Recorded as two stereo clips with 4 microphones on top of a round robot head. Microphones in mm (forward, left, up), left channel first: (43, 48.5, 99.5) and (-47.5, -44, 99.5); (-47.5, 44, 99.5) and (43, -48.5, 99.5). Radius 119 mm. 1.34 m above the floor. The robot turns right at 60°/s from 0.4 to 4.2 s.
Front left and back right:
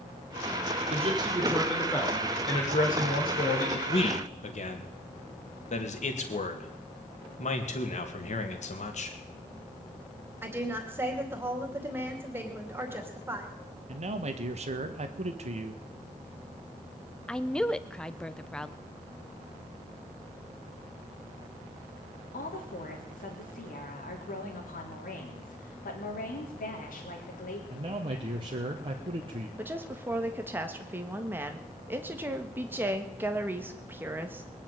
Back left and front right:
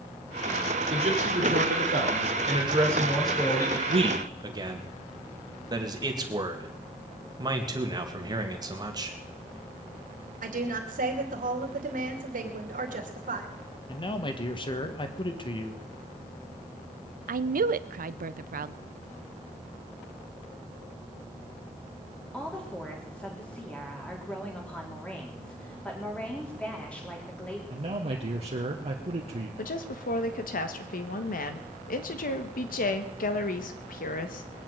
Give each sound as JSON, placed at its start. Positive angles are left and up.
{"t": 0.9, "sound": "a man speaking", "azimuth_deg": -95, "distance_m": 4.5}
{"t": 3.9, "sound": "a man speaking", "azimuth_deg": -5, "distance_m": 2.0}
{"t": 10.4, "sound": "a woman speaking", "azimuth_deg": -60, "distance_m": 2.5}
{"t": 13.9, "sound": "a man speaking", "azimuth_deg": -170, "distance_m": 1.6}
{"t": 17.3, "sound": "a woman speaking", "azimuth_deg": -40, "distance_m": 0.7}
{"t": 22.3, "sound": "a woman speaking", "azimuth_deg": 55, "distance_m": 4.0}
{"t": 27.7, "sound": "a man speaking", "azimuth_deg": -85, "distance_m": 1.5}
{"t": 29.6, "sound": "a woman speaking", "azimuth_deg": 150, "distance_m": 1.4}